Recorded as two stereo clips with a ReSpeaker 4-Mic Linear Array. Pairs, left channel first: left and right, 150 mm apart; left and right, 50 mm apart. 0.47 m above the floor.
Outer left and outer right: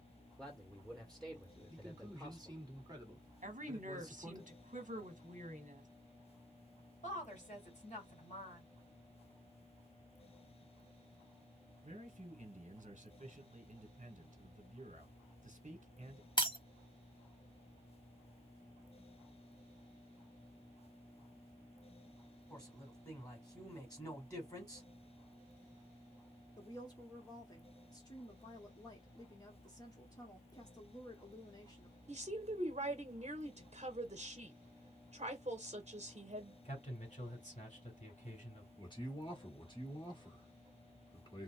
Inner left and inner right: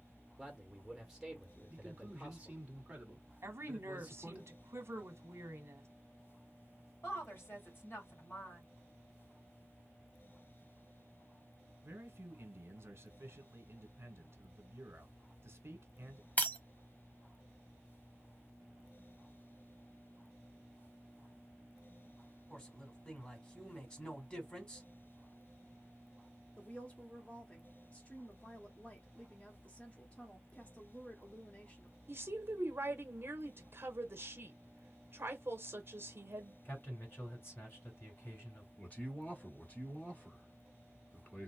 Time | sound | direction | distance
0.4 | a man speaking | 5° left (ahead or behind) | 1.4 m
1.7 | a man speaking | 25° right (ahead or behind) | 1.8 m
3.4 | a woman speaking | 60° right (ahead or behind) | 1.2 m
7.0 | a woman speaking | 55° left (ahead or behind) | 2.5 m
11.8 | a man speaking | 55° right (ahead or behind) | 1.7 m
16.4 | breaking glass | 30° left (ahead or behind) | 0.9 m
22.5 | a man speaking | 25° left (ahead or behind) | 2.5 m
26.6 | a woman speaking | 25° left (ahead or behind) | 1.2 m
32.1 | a woman speaking | 45° right (ahead or behind) | 1.0 m
36.6 | a man speaking | 50° left (ahead or behind) | 2.5 m
38.8 | a man speaking | 30° left (ahead or behind) | 1.7 m